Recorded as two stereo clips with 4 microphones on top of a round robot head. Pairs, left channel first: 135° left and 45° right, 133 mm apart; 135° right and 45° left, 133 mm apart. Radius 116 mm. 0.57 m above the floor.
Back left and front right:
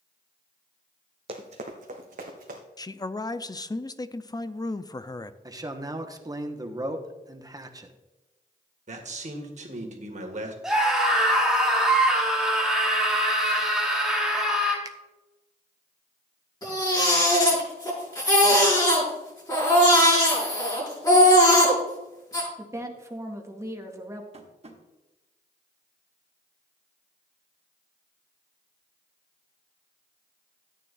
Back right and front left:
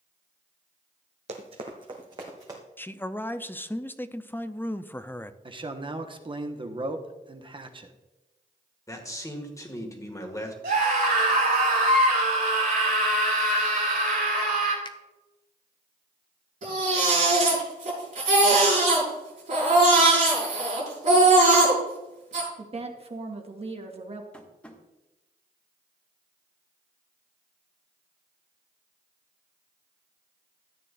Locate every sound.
1.3 s running footsteps: 5° left, 1.1 m; by 2.6 s 20° right, 2.5 m
2.8 s a man speaking: 165° left, 0.6 m
5.5 s a man speaking: 10° left, 1.2 m
8.9 s a man speaking: 70° right, 1.9 m
10.6 s a scream: 40° left, 4 m
14.8 s a finger snap: 95° right, 0.9 m
16.6 s a baby crying: 75° left, 6 m
22.6 s a woman speaking: 20° left, 1.7 m
24.3 s tapping: 60° right, 1.5 m